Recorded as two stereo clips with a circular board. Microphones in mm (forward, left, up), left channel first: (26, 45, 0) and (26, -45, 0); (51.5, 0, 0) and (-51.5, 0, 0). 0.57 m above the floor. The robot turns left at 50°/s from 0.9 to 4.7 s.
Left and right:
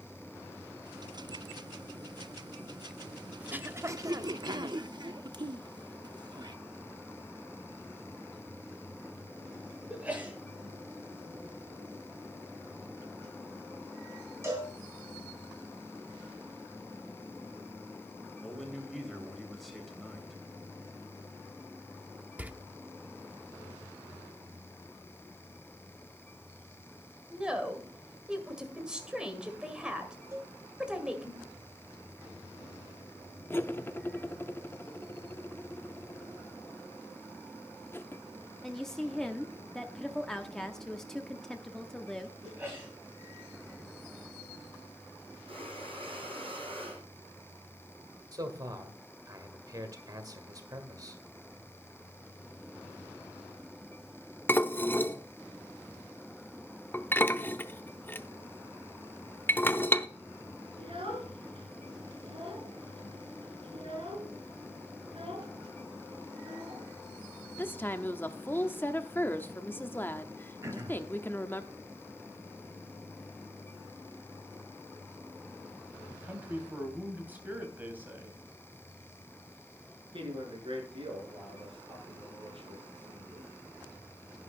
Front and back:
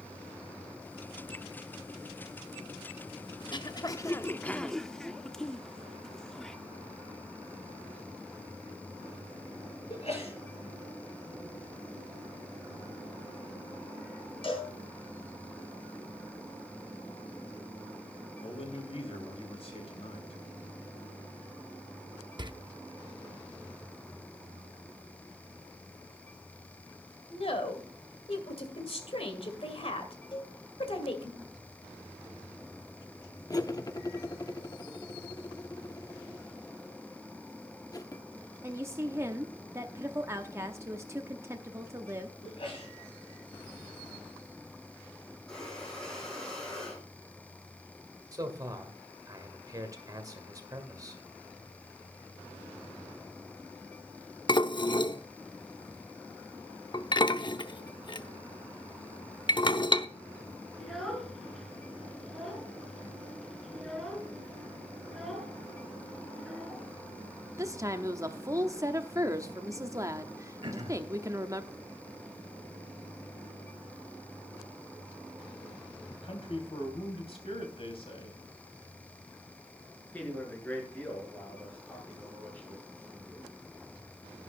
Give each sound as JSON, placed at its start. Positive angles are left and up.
{"t": 3.4, "sound": "throat clearing", "azimuth_deg": -20, "distance_m": 0.6}
{"t": 9.9, "sound": "a sneeze", "azimuth_deg": -20, "distance_m": 8.0}
{"t": 14.4, "sound": "a cowbell", "azimuth_deg": -30, "distance_m": 3.0}
{"t": 18.4, "sound": "a man speaking", "azimuth_deg": 0, "distance_m": 3.5}
{"t": 22.4, "sound": "a door slam", "azimuth_deg": -155, "distance_m": 0.6}
{"t": 27.3, "sound": "a woman speaking", "azimuth_deg": -10, "distance_m": 2.0}
{"t": 30.3, "sound": "a cowbell", "azimuth_deg": -35, "distance_m": 3.0}
{"t": 33.5, "sound": "cutlery clinking", "azimuth_deg": 35, "distance_m": 0.6}
{"t": 38.6, "sound": "a woman speaking", "azimuth_deg": 165, "distance_m": 0.8}
{"t": 42.4, "sound": "a sneeze", "azimuth_deg": -25, "distance_m": 5.0}
{"t": 45.5, "sound": "breathing", "azimuth_deg": -80, "distance_m": 8.5}
{"t": 48.3, "sound": "a man speaking", "azimuth_deg": -130, "distance_m": 1.9}
{"t": 54.5, "sound": "dishes clattering", "azimuth_deg": 30, "distance_m": 0.6}
{"t": 60.8, "sound": "a child speaking", "azimuth_deg": -90, "distance_m": 5.0}
{"t": 67.6, "sound": "a woman speaking", "azimuth_deg": 140, "distance_m": 0.9}
{"t": 70.6, "sound": "throat clearing", "azimuth_deg": -140, "distance_m": 1.0}
{"t": 76.1, "sound": "a man speaking", "azimuth_deg": -20, "distance_m": 3.0}
{"t": 80.1, "sound": "a man speaking", "azimuth_deg": -75, "distance_m": 6.5}